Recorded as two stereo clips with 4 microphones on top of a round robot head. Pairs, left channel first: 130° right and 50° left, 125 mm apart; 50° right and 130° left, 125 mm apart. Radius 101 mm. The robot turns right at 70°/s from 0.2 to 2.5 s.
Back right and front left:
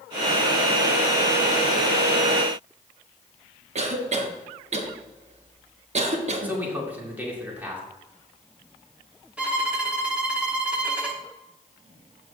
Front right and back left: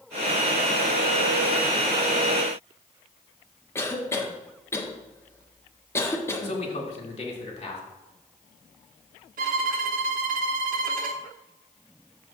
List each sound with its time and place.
3.8 s a cough: 20° left, 1.5 m
6.4 s a man speaking: 25° right, 2 m
9.4 s a violin: 130° left, 1.1 m